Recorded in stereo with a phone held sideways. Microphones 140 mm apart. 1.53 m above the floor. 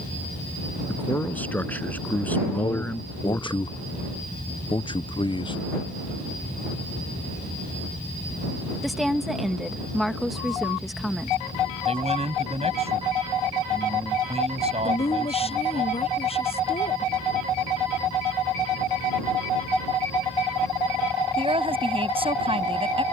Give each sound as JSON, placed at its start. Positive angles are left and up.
{"t": 0.9, "sound": "a man speaking", "side_deg": 10}
{"t": 2.5, "sound": "a man speaking", "side_deg": 35}
{"t": 8.8, "sound": "a woman speaking", "side_deg": 0}
{"t": 11.8, "sound": "a man speaking", "side_deg": -45}
{"t": 14.8, "sound": "a woman speaking", "side_deg": 45}
{"t": 21.4, "sound": "a woman speaking", "side_deg": -40}